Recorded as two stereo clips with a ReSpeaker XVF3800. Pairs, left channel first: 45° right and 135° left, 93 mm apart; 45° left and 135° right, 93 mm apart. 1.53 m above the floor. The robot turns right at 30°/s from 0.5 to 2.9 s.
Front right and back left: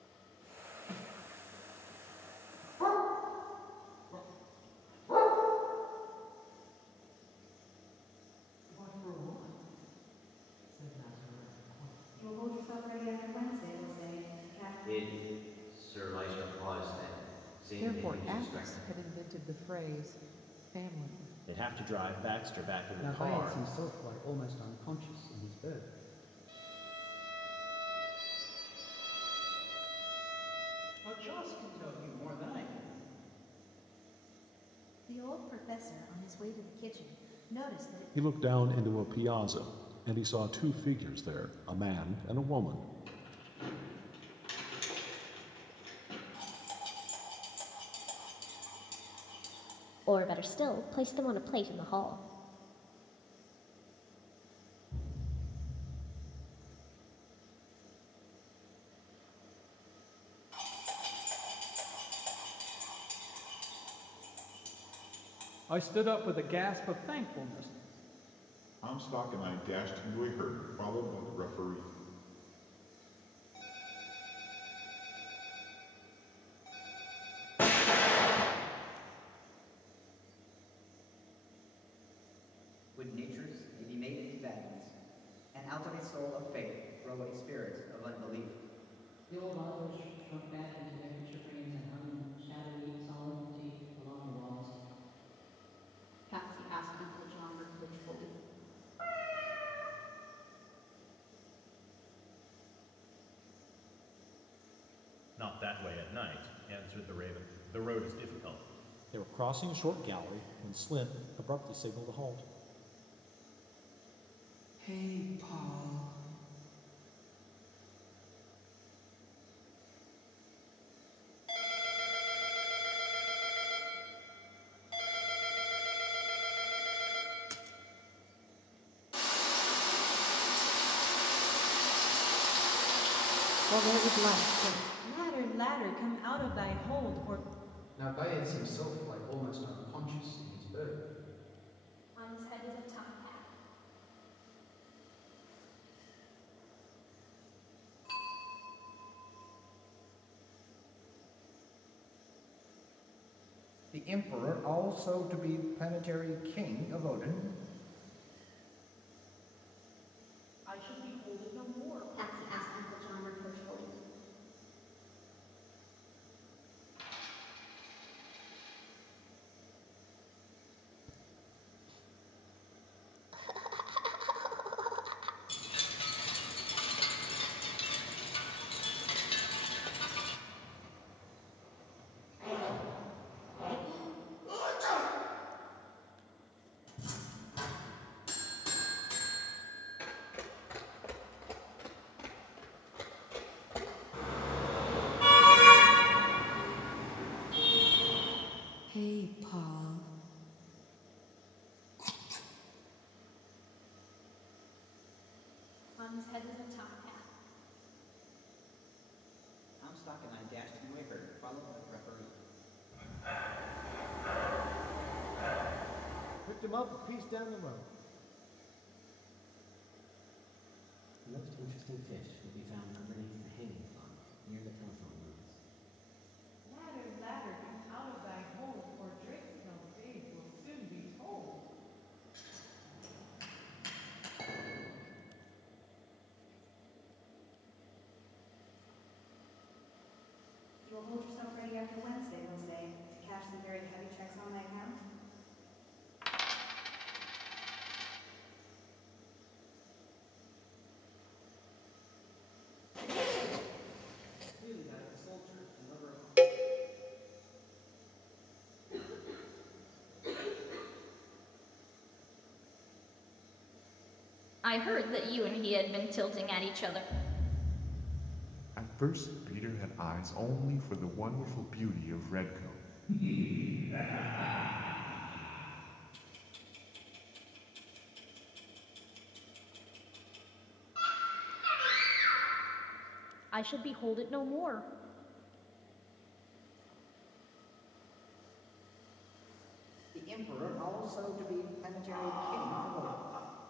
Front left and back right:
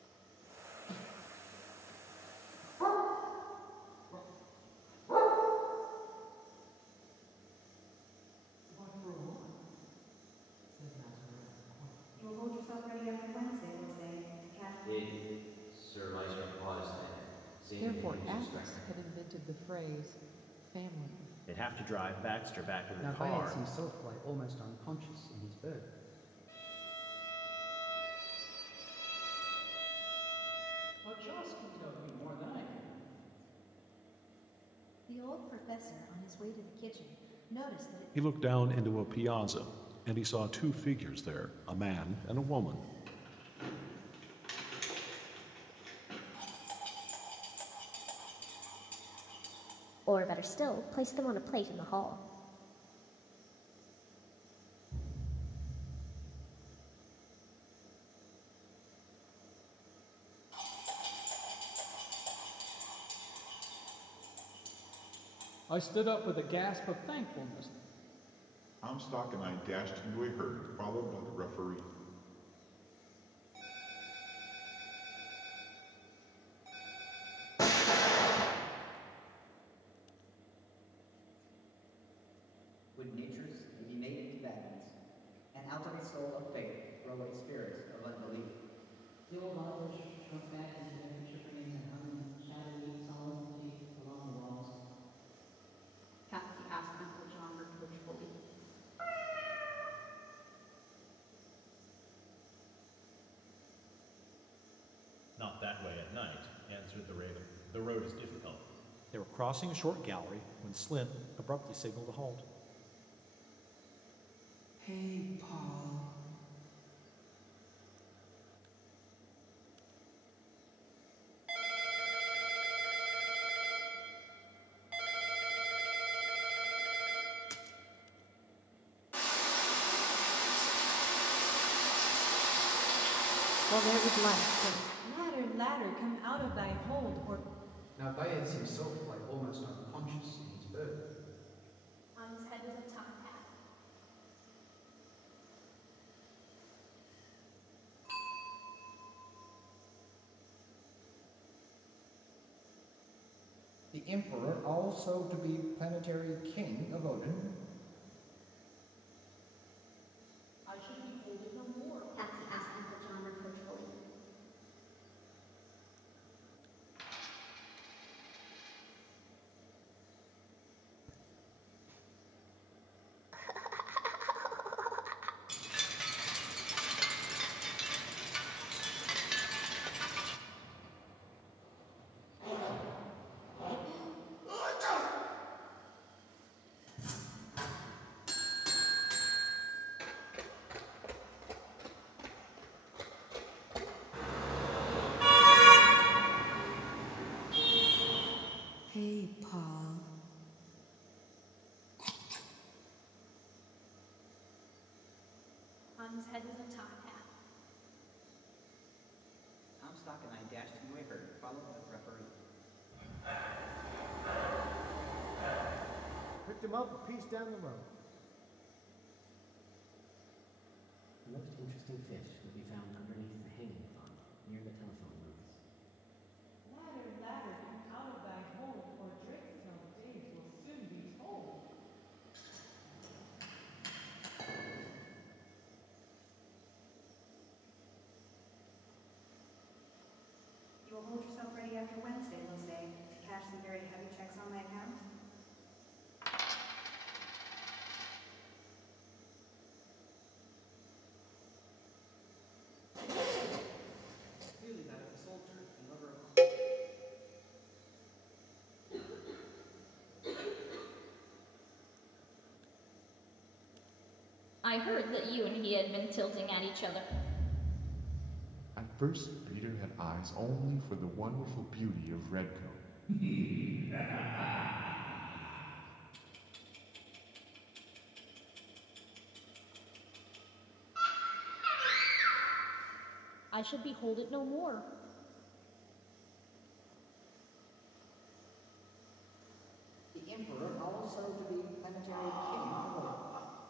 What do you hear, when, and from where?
0.9 s a snare drum: 70° left, 1.2 m; by 1.1 s 75° left, 1.2 m
2.8 s a dog barking: 10° right, 3 m; by 5.4 s 5° right, 3 m
8.7 s a woman speaking: 90° right, 4 m
12.2 s a woman speaking: 45° right, 4 m
14.8 s a man speaking: 30° left, 5.5 m
17.8 s a woman speaking: 170° right, 1.0 m
21.5 s a man speaking: 115° left, 1.1 m
23.0 s a man speaking: 45° right, 0.8 m
26.5 s a violin: 100° left, 1.0 m
31.0 s a woman speaking: 30° left, 7 m
35.1 s a woman speaking: 5° left, 1.5 m
38.1 s a man speaking: 135° left, 0.5 m
43.1 s keys jangling: 45° right, 3 m
46.3 s cutlery clinking: 25° right, 2 m
50.1 s a woman speaking: 10° right, 0.6 m
54.9 s a thud: 80° right, 4 m
60.5 s cutlery clinking: 30° left, 3.5 m
65.7 s a man speaking: 70° left, 0.8 m
68.8 s a man speaking: 40° right, 1.9 m
73.5 s a ringtone: 80° right, 5.5 m
77.6 s an explosion: 15° left, 0.9 m
83.0 s a man speaking: 50° left, 3.5 m
89.3 s a man speaking: 10° right, 6 m
96.3 s a woman speaking: 30° right, 2.5 m
99.0 s a cat meowing: 40° right, 5 m
105.4 s a man speaking: 160° right, 1.4 m
109.1 s a man speaking: 145° left, 0.7 m
114.8 s a woman speaking: 15° right, 3 m
121.5 s a ringtone: 60° right, 3 m
127.5 s a splash: 90° left, 0.6 m
129.1 s frying: 25° right, 2 m
133.7 s a woman speaking: 105° left, 0.6 m
135.0 s a woman speaking: 90° right, 1.4 m
136.4 s a thud: 25° left, 4.5 m
138.0 s a man speaking: 60° right, 4 m
142.2 s a woman speaking: 75° right, 6 m
148.1 s a bell: 80° right, 1.9 m
153.9 s a man speaking: 150° right, 1.4 m
160.7 s a woman speaking: 35° left, 7 m
162.1 s a woman speaking: 10° right, 5 m
166.9 s a dropped coin: 45° right, 4 m
171.1 s laughter: 155° left, 0.6 m
175.5 s a chime: 50° right, 0.8 m
180.5 s a zipper: 30° left, 5.5 m
183.8 s a sneeze: 40° right, 4 m
186.9 s a cupboard door: 30° right, 3 m
188.3 s a buzzer: 50° right, 5.5 m
190.0 s running footsteps: 70° right, 1.6 m; by 194.0 s 100° right, 3 m
194.1 s a car horn: 50° right, 5.5 m
198.9 s a woman speaking: 10° right, 1.0 m
202.0 s scissors: 25° right, 1.0 m
206.0 s a woman speaking: 45° right, 2.5 m
209.8 s a man speaking: 35° right, 2.5 m
212.9 s breathing: 105° right, 2 m
216.5 s a man speaking: 80° right, 0.6 m
221.2 s a man speaking: 85° left, 1.9 m
226.6 s a woman speaking: 20° left, 3.5 m
232.3 s scissors: straight ahead, 6 m
234.4 s a clink: 10° right, 3 m
240.8 s a woman speaking: 50° right, 4 m
246.2 s a dropped coin: 35° left, 0.9 m
252.9 s a zipper: 120° right, 1.0 m
254.6 s a man speaking: 45° right, 3 m
256.4 s a cowbell: 165° right, 0.6 m
258.9 s a cough: 10° left, 4 m
264.6 s a woman speaking: 40° left, 1.3 m
267.1 s a thud: 75° right, 3.5 m
268.8 s a man speaking: 105° right, 1.0 m
273.1 s laughter: 50° right, 5.5 m
276.1 s ticking: 40° right, 2.5 m
280.9 s a scream: 40° right, 6 m
283.5 s a woman speaking: 35° left, 0.6 m
290.1 s a man speaking: 40° left, 4.5 m
292.1 s laughter: 15° left, 2.5 m